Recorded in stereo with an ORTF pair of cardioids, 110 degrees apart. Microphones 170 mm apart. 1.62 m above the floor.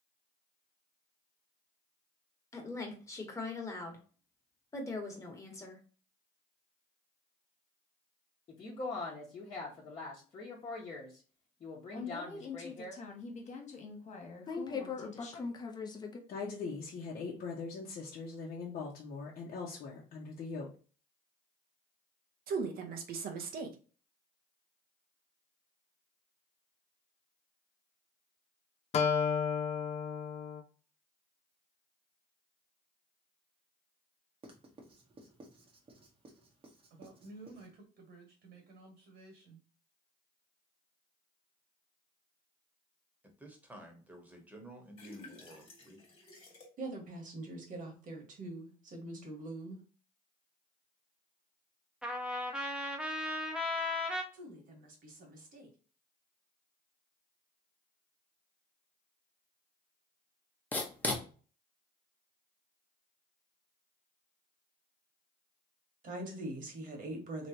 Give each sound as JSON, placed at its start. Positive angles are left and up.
{"t": 2.5, "sound": "a woman speaking", "azimuth_deg": 20, "distance_m": 1.4}
{"t": 8.5, "sound": "a woman speaking", "azimuth_deg": 40, "distance_m": 1.2}
{"t": 11.9, "sound": "a woman speaking", "azimuth_deg": 45, "distance_m": 1.4}
{"t": 14.5, "sound": "a woman speaking", "azimuth_deg": 25, "distance_m": 0.7}
{"t": 16.3, "sound": "a woman speaking", "azimuth_deg": 55, "distance_m": 1.0}
{"t": 22.5, "sound": "a woman speaking", "azimuth_deg": -65, "distance_m": 0.9}
{"t": 28.9, "sound": "a guitar", "azimuth_deg": 40, "distance_m": 0.5}
{"t": 34.4, "sound": "writing", "azimuth_deg": -35, "distance_m": 0.9}
{"t": 36.9, "sound": "a man speaking", "azimuth_deg": -65, "distance_m": 1.7}
{"t": 43.2, "sound": "a man speaking", "azimuth_deg": -10, "distance_m": 1.2}
{"t": 45.0, "sound": "a splash", "azimuth_deg": 35, "distance_m": 1.6}
{"t": 46.8, "sound": "a woman speaking", "azimuth_deg": -55, "distance_m": 1.5}
{"t": 52.0, "sound": "a trumpet", "azimuth_deg": -5, "distance_m": 0.8}
{"t": 54.3, "sound": "a woman speaking", "azimuth_deg": -55, "distance_m": 1.6}
{"t": 60.7, "sound": "writing", "azimuth_deg": 10, "distance_m": 1.0}
{"t": 66.0, "sound": "a woman speaking", "azimuth_deg": -55, "distance_m": 1.5}